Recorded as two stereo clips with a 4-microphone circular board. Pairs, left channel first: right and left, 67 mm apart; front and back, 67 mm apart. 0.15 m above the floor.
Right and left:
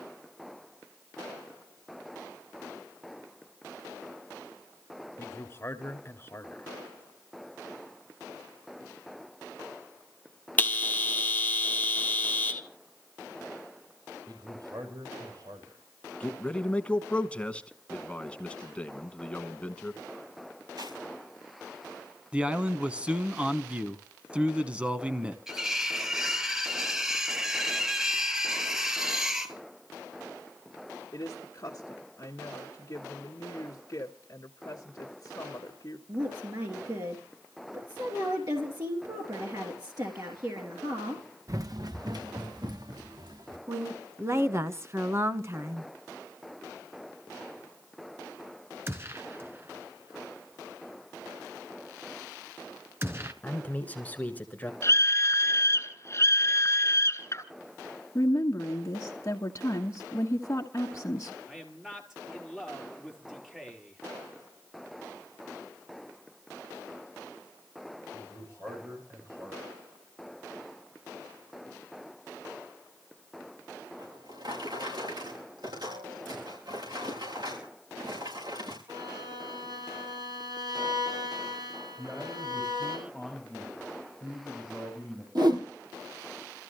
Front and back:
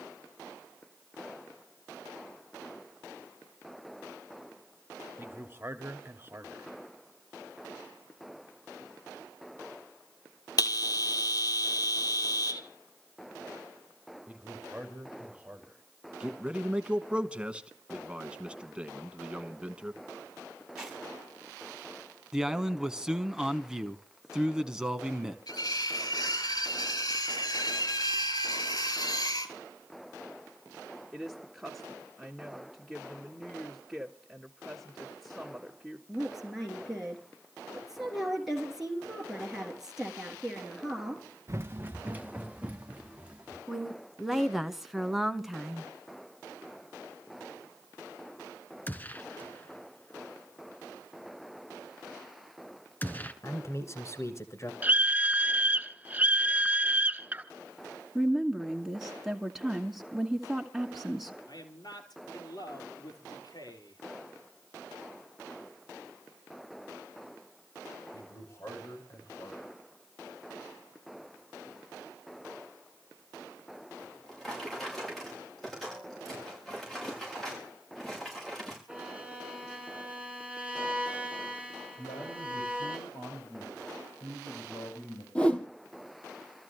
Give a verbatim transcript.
It grew harder and harder. It grew harder and harder. Get ready to make your protest, advised Mister Damon to the young inventor. The island was soon on view through the dissolving mist. It is the custom, I know, to give them a New Year's gift and a present if some other peer. Looks mighty good, but somehow it doesn't seem proper to have it stuck out here in the hall. We lay thus for a long time. I'm to meet some Swedes at the drop. Remembering this, there were times when he thought absence. I am not in love with decay. It grew harder and harder. The island was soon on view through the dissolving mist.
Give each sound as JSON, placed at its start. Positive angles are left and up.
{"t": 5.2, "sound": "a man speaking", "azimuth_deg": -135, "distance_m": 1.6}
{"t": 10.6, "sound": "a bell", "azimuth_deg": -25, "distance_m": 1.6}
{"t": 14.3, "sound": "a man speaking", "azimuth_deg": 105, "distance_m": 4.5}
{"t": 16.2, "sound": "a man speaking", "azimuth_deg": -135, "distance_m": 1.1}
{"t": 20.8, "sound": "chewing", "azimuth_deg": 95, "distance_m": 6.0}
{"t": 22.3, "sound": "a man speaking", "azimuth_deg": 120, "distance_m": 1.0}
{"t": 25.5, "sound": "cutlery clinking", "azimuth_deg": 5, "distance_m": 1.5}
{"t": 31.1, "sound": "a woman speaking", "azimuth_deg": -100, "distance_m": 1.4}
{"t": 36.1, "sound": "a woman speaking", "azimuth_deg": 95, "distance_m": 3.0}
{"t": 41.5, "sound": "running footsteps", "azimuth_deg": 130, "distance_m": 0.8}
{"t": 43.7, "sound": "a woman speaking", "azimuth_deg": 95, "distance_m": 1.2}
{"t": 48.9, "sound": "a gunshot", "azimuth_deg": 50, "distance_m": 1.4}
{"t": 53.4, "sound": "a man speaking", "azimuth_deg": -30, "distance_m": 2.0}
{"t": 54.8, "sound": "a scream", "azimuth_deg": -120, "distance_m": 2.0}
{"t": 58.1, "sound": "a woman speaking", "azimuth_deg": -105, "distance_m": 1.3}
{"t": 61.5, "sound": "a man speaking", "azimuth_deg": 5, "distance_m": 3.5}
{"t": 68.1, "sound": "a man speaking", "azimuth_deg": 45, "distance_m": 7.0}
{"t": 74.0, "sound": "a drawer", "azimuth_deg": 85, "distance_m": 7.0}
{"t": 78.9, "sound": "a violin", "azimuth_deg": 105, "distance_m": 8.0}
{"t": 82.0, "sound": "a man speaking", "azimuth_deg": 10, "distance_m": 9.5}
{"t": 85.3, "sound": "a whoosh", "azimuth_deg": 75, "distance_m": 2.5}